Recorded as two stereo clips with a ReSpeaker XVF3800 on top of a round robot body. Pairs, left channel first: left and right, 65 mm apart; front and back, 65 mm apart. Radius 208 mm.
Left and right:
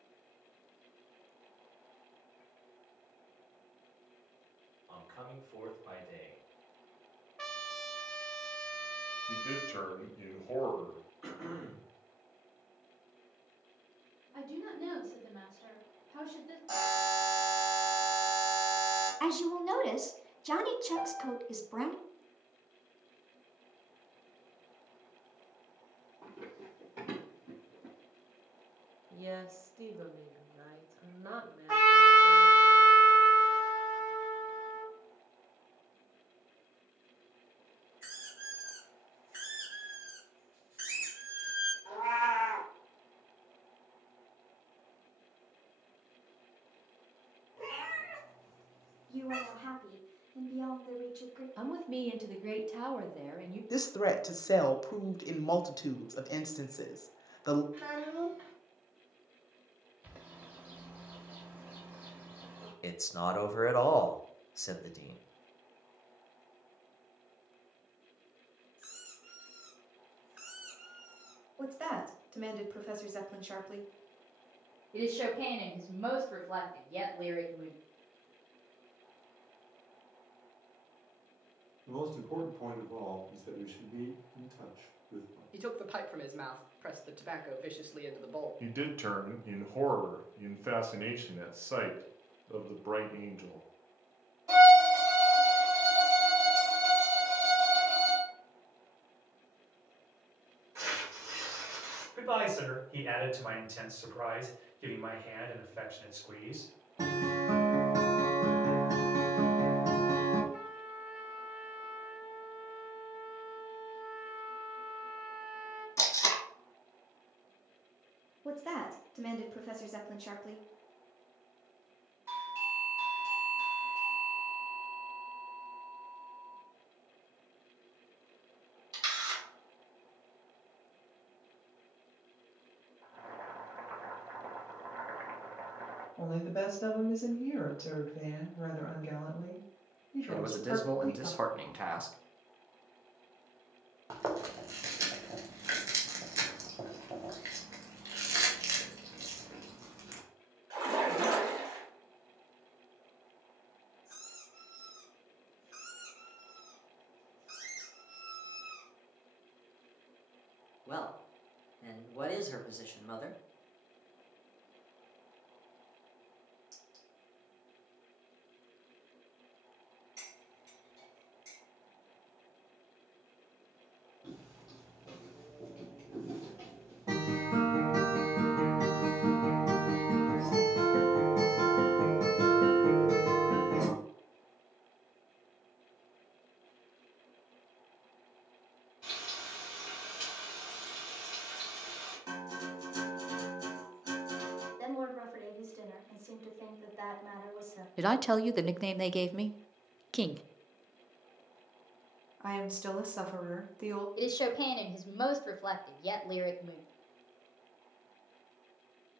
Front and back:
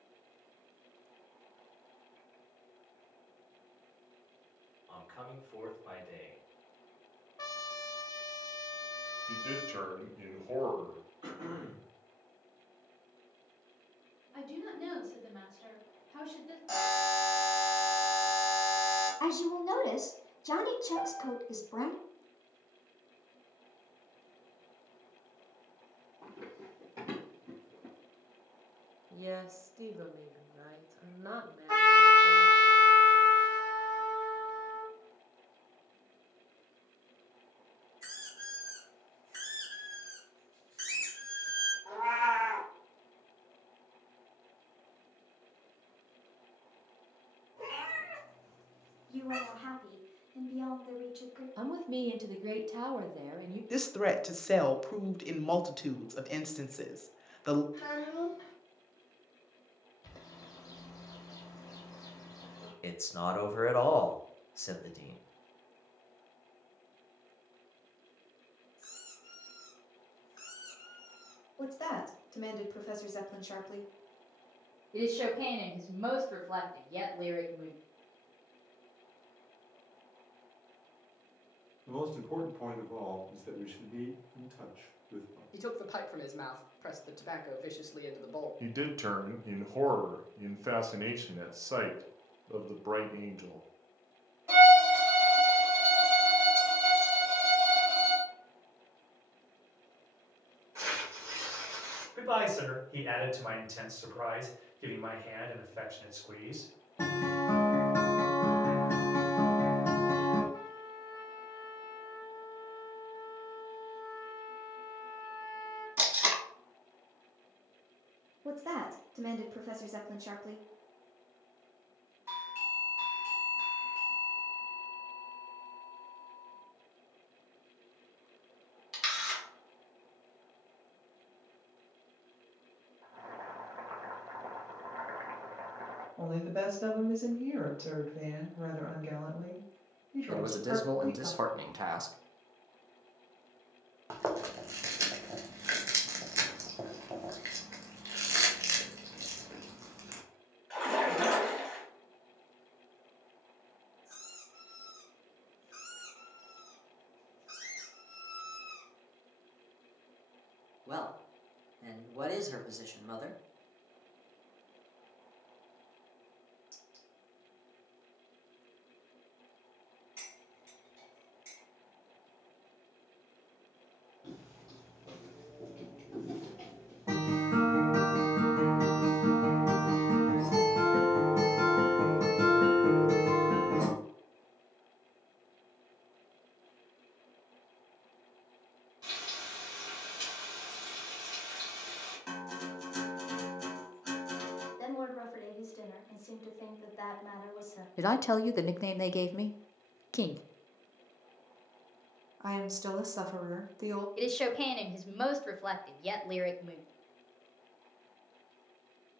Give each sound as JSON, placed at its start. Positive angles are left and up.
{"t": 4.9, "sound": "a man speaking", "azimuth_deg": -110, "distance_m": 2.5}
{"t": 7.4, "sound": "a trumpet", "azimuth_deg": 10, "distance_m": 0.7}
{"t": 9.3, "sound": "a man speaking", "azimuth_deg": 135, "distance_m": 1.0}
{"t": 11.2, "sound": "throat clearing", "azimuth_deg": -175, "distance_m": 1.0}
{"t": 14.3, "sound": "a woman speaking", "azimuth_deg": -95, "distance_m": 2.5}
{"t": 16.7, "sound": "a buzzer", "azimuth_deg": -105, "distance_m": 2.5}
{"t": 19.2, "sound": "a woman speaking", "azimuth_deg": 0, "distance_m": 1.1}
{"t": 20.9, "sound": "a piano", "azimuth_deg": -125, "distance_m": 2.0}
{"t": 26.2, "sound": "running footsteps", "azimuth_deg": -160, "distance_m": 1.9}
{"t": 29.1, "sound": "a woman speaking", "azimuth_deg": -140, "distance_m": 0.7}
{"t": 31.7, "sound": "a trumpet", "azimuth_deg": -155, "distance_m": 2.5}
{"t": 38.0, "sound": "a squeak", "azimuth_deg": -150, "distance_m": 2.5}
{"t": 41.9, "sound": "a cat meowing", "azimuth_deg": 115, "distance_m": 0.5}
{"t": 47.6, "sound": "a cat meowing", "azimuth_deg": -175, "distance_m": 1.8}
{"t": 49.1, "sound": "a woman speaking", "azimuth_deg": -95, "distance_m": 2.5}
{"t": 51.6, "sound": "a woman speaking", "azimuth_deg": -165, "distance_m": 0.6}
{"t": 53.7, "sound": "a woman speaking", "azimuth_deg": 85, "distance_m": 0.6}
{"t": 57.7, "sound": "a child speaking", "azimuth_deg": -25, "distance_m": 0.7}
{"t": 60.0, "sound": "a bird", "azimuth_deg": -25, "distance_m": 1.2}
{"t": 62.8, "sound": "a man speaking", "azimuth_deg": 50, "distance_m": 0.5}
{"t": 68.8, "sound": "a squeak", "azimuth_deg": -20, "distance_m": 1.3}
{"t": 71.6, "sound": "a woman speaking", "azimuth_deg": -15, "distance_m": 1.2}
{"t": 74.9, "sound": "a woman speaking", "azimuth_deg": -150, "distance_m": 1.1}
{"t": 81.9, "sound": "a man speaking", "azimuth_deg": -105, "distance_m": 1.9}
{"t": 85.5, "sound": "a man speaking", "azimuth_deg": -20, "distance_m": 1.0}
{"t": 88.6, "sound": "a man speaking", "azimuth_deg": -145, "distance_m": 0.7}
{"t": 94.5, "sound": "a violin", "azimuth_deg": -130, "distance_m": 2.5}
{"t": 100.8, "sound": "tearing paper", "azimuth_deg": -135, "distance_m": 2.5}
{"t": 102.2, "sound": "a man speaking", "azimuth_deg": -145, "distance_m": 2.5}
{"t": 107.0, "sound": "a guitar", "azimuth_deg": -55, "distance_m": 0.9}
{"t": 110.5, "sound": "a trumpet", "azimuth_deg": -10, "distance_m": 0.8}
{"t": 116.0, "sound": "tape being pulled", "azimuth_deg": 125, "distance_m": 1.4}
{"t": 118.5, "sound": "a woman speaking", "azimuth_deg": 180, "distance_m": 0.8}
{"t": 122.3, "sound": "a doorbell", "azimuth_deg": -135, "distance_m": 1.6}
{"t": 128.9, "sound": "a camera shutter", "azimuth_deg": -95, "distance_m": 1.7}
{"t": 133.0, "sound": "boiling", "azimuth_deg": -150, "distance_m": 1.0}
{"t": 136.2, "sound": "a woman speaking", "azimuth_deg": 130, "distance_m": 1.1}
{"t": 140.3, "sound": "a man speaking", "azimuth_deg": -160, "distance_m": 0.6}
{"t": 144.1, "sound": "chewing", "azimuth_deg": -135, "distance_m": 0.7}
{"t": 150.7, "sound": "a splash", "azimuth_deg": -85, "distance_m": 1.8}
{"t": 154.1, "sound": "a squeak", "azimuth_deg": -160, "distance_m": 0.8}
{"t": 160.9, "sound": "a man speaking", "azimuth_deg": 150, "distance_m": 1.1}
{"t": 166.7, "sound": "a clink", "azimuth_deg": -125, "distance_m": 1.9}
{"t": 170.2, "sound": "cutlery clinking", "azimuth_deg": -130, "distance_m": 2.5}
{"t": 174.2, "sound": "footsteps", "azimuth_deg": 135, "distance_m": 1.4}
{"t": 177.1, "sound": "a guitar", "azimuth_deg": -135, "distance_m": 0.9}
{"t": 189.0, "sound": "frying", "azimuth_deg": -170, "distance_m": 1.5}
{"t": 192.3, "sound": "a guitar", "azimuth_deg": -85, "distance_m": 1.9}
{"t": 194.8, "sound": "a woman speaking", "azimuth_deg": -45, "distance_m": 1.2}
{"t": 198.0, "sound": "a woman speaking", "azimuth_deg": 0, "distance_m": 0.5}
{"t": 202.4, "sound": "a woman speaking", "azimuth_deg": -160, "distance_m": 0.9}
{"t": 204.2, "sound": "a woman speaking", "azimuth_deg": 85, "distance_m": 0.5}